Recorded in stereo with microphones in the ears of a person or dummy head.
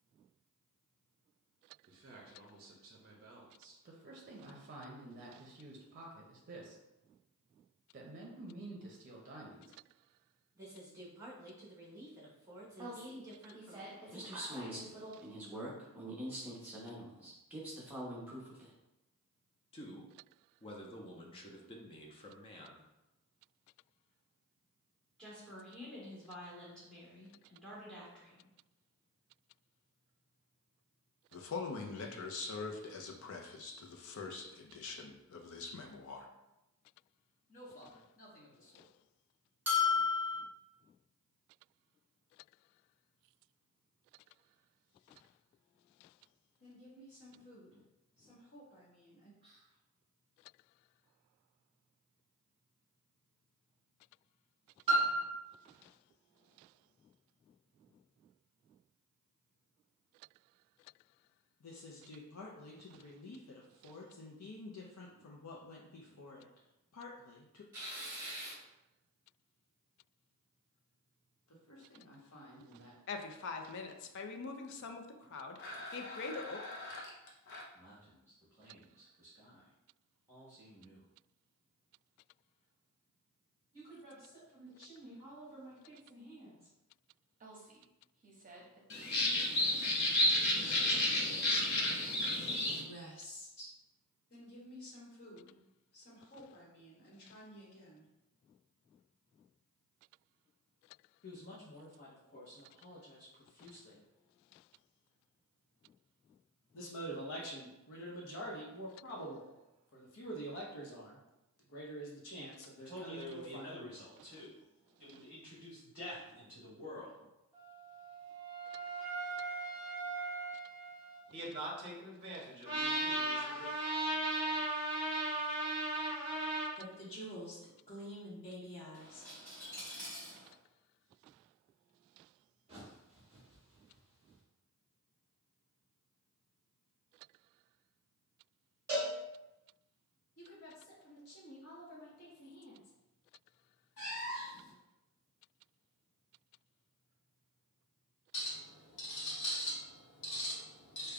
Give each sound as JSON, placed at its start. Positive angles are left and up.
{"t": 1.9, "sound": "a man speaking", "side_deg": -50, "distance_m": 0.5}
{"t": 3.9, "sound": "a man speaking", "side_deg": -45, "distance_m": 0.6}
{"t": 10.6, "sound": "a woman speaking", "side_deg": -15, "distance_m": 1.0}
{"t": 12.8, "sound": "a woman speaking", "side_deg": -15, "distance_m": 0.7}
{"t": 14.1, "sound": "a man speaking", "side_deg": -5, "distance_m": 0.9}
{"t": 19.7, "sound": "a man speaking", "side_deg": 20, "distance_m": 0.5}
{"t": 25.2, "sound": "a woman speaking", "side_deg": 5, "distance_m": 1.5}
{"t": 31.3, "sound": "a man speaking", "side_deg": 70, "distance_m": 0.5}
{"t": 37.5, "sound": "a man speaking", "side_deg": 35, "distance_m": 0.7}
{"t": 39.7, "sound": "a bell", "side_deg": -10, "distance_m": 0.8}
{"t": 46.6, "sound": "a woman speaking", "side_deg": 50, "distance_m": 1.3}
{"t": 49.4, "sound": "whispering", "side_deg": -25, "distance_m": 1.6}
{"t": 54.9, "sound": "a piano", "side_deg": -30, "distance_m": 1.0}
{"t": 61.6, "sound": "a woman speaking", "side_deg": 80, "distance_m": 0.5}
{"t": 67.7, "sound": "tearing paper", "side_deg": -10, "distance_m": 1.7}
{"t": 71.5, "sound": "a man speaking", "side_deg": 75, "distance_m": 1.0}
{"t": 73.1, "sound": "a woman speaking", "side_deg": 60, "distance_m": 0.5}
{"t": 75.6, "sound": "a blender", "side_deg": 65, "distance_m": 0.5}
{"t": 77.7, "sound": "a man speaking", "side_deg": -10, "distance_m": 1.2}
{"t": 83.7, "sound": "a woman speaking", "side_deg": -15, "distance_m": 2.0}
{"t": 87.4, "sound": "a woman speaking", "side_deg": -45, "distance_m": 0.8}
{"t": 88.9, "sound": "a bird", "side_deg": 55, "distance_m": 0.8}
{"t": 92.8, "sound": "a woman speaking", "side_deg": 65, "distance_m": 1.1}
{"t": 94.3, "sound": "a woman speaking", "side_deg": 50, "distance_m": 1.4}
{"t": 101.2, "sound": "a woman speaking", "side_deg": 45, "distance_m": 0.7}
{"t": 106.7, "sound": "a man speaking", "side_deg": 75, "distance_m": 0.8}
{"t": 112.8, "sound": "a man speaking", "side_deg": 25, "distance_m": 1.7}
{"t": 117.5, "sound": "a flute", "side_deg": -10, "distance_m": 0.9}
{"t": 121.3, "sound": "a man speaking", "side_deg": -30, "distance_m": 0.7}
{"t": 122.7, "sound": "a trumpet", "side_deg": -20, "distance_m": 1.6}
{"t": 126.8, "sound": "a woman speaking", "side_deg": 25, "distance_m": 0.9}
{"t": 128.9, "sound": "a dropped coin", "side_deg": 15, "distance_m": 0.8}
{"t": 132.7, "sound": "a bird", "side_deg": -25, "distance_m": 0.8}
{"t": 138.9, "sound": "a cowbell", "side_deg": -15, "distance_m": 1.3}
{"t": 140.4, "sound": "a woman speaking", "side_deg": 50, "distance_m": 0.8}
{"t": 144.0, "sound": "a cat meowing", "side_deg": 50, "distance_m": 1.6}
{"t": 148.3, "sound": "a clink", "side_deg": 70, "distance_m": 1.1}